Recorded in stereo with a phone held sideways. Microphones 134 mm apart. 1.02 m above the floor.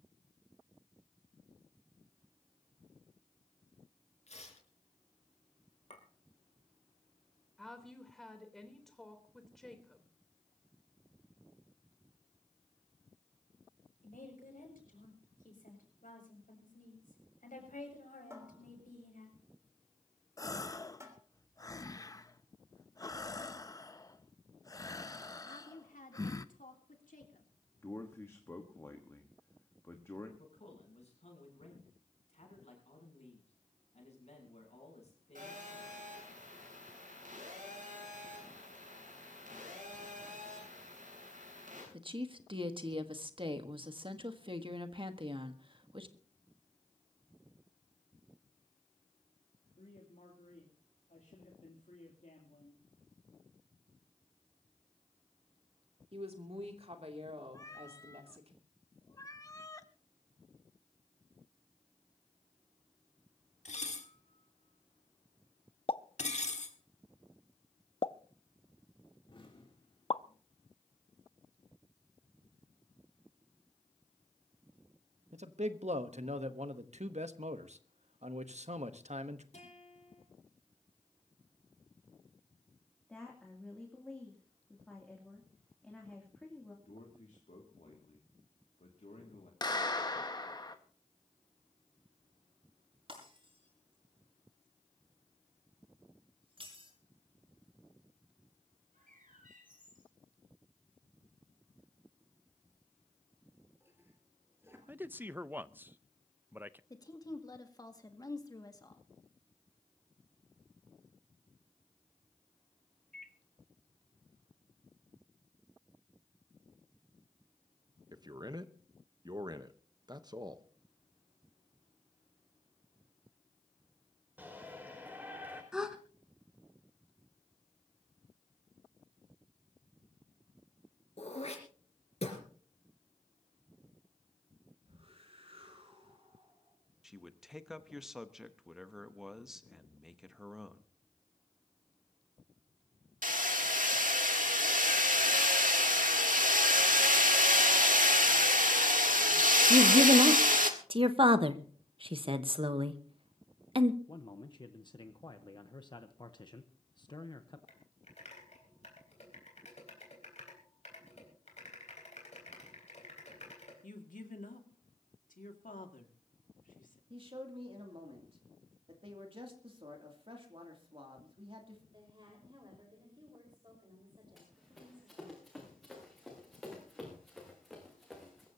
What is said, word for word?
Have you had any talk with Jacob? You made a good end, John, he said, rising from his knees, and I pray that our end may be in a... Have you had any talk with Jacob? Dorothy spoke lightly, but during... For Colin was hung with raiment, tattered like autumn leaves, and his men were all as thin as... The chief deity of a state was a central figure in a pantheon, which... Free of Marguerite, I should have been free of gambling. He was muy caballero, as the Mexican. It's a big blow to know that one of the two best motors, on which so much time and... That I really believe, replied Edward, and I have pretty well... Dorothy spoke lightly, but during the... I did see her once, but I can't... The tainting blood of falsehood runs through us all. If you're in it, you're in it. That's all. She would take up your subject, whatever it was, and make it her own. You've given up to your father, she said slowly. And one moment she had been sitting quietly on her side of the partition, stirring her cup. You've given up to your father, she said. He showed me in a moment that they were just the sort of freshwater swabs we had to... There had, however, been a few words spoken on the subject.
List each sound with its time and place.
4.3 s tearing paper: 55° left (ahead or behind), 5 m
5.9 s a clink: 60° left (ahead or behind), 3 m
7.6 s a woman speaking: centre (ahead or behind), 3.5 m
14.0 s a woman speaking: 85° left, 7 m
18.3 s a cupboard door: 20° right (ahead or behind), 3.5 m
20.4 s a gasp: 25° left (ahead or behind), 0.6 m
25.4 s a woman speaking: 80° left, 3 m
27.8 s a man speaking: 20° left (ahead or behind), 1.3 m
30.4 s a man speaking: 55° left (ahead or behind), 8 m
35.4 s a phone buzzing: 80° right, 8 m
41.9 s a woman speaking: 40° right (ahead or behind), 1.4 m
49.8 s a man speaking: 65° left (ahead or behind), 2.5 m
56.1 s a woman speaking: 50° right (ahead or behind), 2.5 m
57.5 s a cat meowing: 25° left (ahead or behind), 0.9 m
63.6 s dishes clattering: 60° left (ahead or behind), 1.6 m
65.9 s a pop: 45° left (ahead or behind), 0.5 m
69.3 s an explosion: 40° left (ahead or behind), 3 m
75.3 s a man speaking: 60° right (ahead or behind), 1.1 m
79.5 s a guitar: 55° left (ahead or behind), 9 m
83.1 s a woman speaking: 10° left (ahead or behind), 2.5 m
86.8 s a man speaking: 65° left (ahead or behind), 2.5 m
89.6 s a clap: 30° left (ahead or behind), 1.4 m
93.1 s breaking glass: 40° right (ahead or behind), 6 m
98.9 s a bird: 85° right, 9 m
102.5 s a toilet flushing: 20° right (ahead or behind), 3 m
104.9 s a man speaking: 15° right (ahead or behind), 0.6 m
106.9 s a woman speaking: 30° left (ahead or behind), 1.9 m
113.1 s a microwave: 5° left (ahead or behind), 1.6 m
118.1 s a man speaking: 30° right (ahead or behind), 1.0 m
124.4 s a shout: 10° right (ahead or behind), 4.5 m
125.7 s a gasp: 5° right (ahead or behind), 1.6 m
131.2 s throat clearing: 50° left (ahead or behind), 3.5 m
134.8 s a whoosh: 45° right (ahead or behind), 6 m
137.0 s a man speaking: 5° right (ahead or behind), 0.8 m
143.2 s hammering: 85° right, 1.6 m
149.7 s a woman speaking: 40° right (ahead or behind), 1.1 m
154.1 s a man speaking: 35° left (ahead or behind), 0.9 m
157.7 s typing on a keyboard: 55° left (ahead or behind), 4 m
163.8 s a woman speaking: 80° left, 2 m
167.1 s a man speaking: 40° right (ahead or behind), 2.5 m
171.9 s a woman speaking: 35° right (ahead or behind), 4.5 m
174.4 s running footsteps: centre (ahead or behind), 8.5 m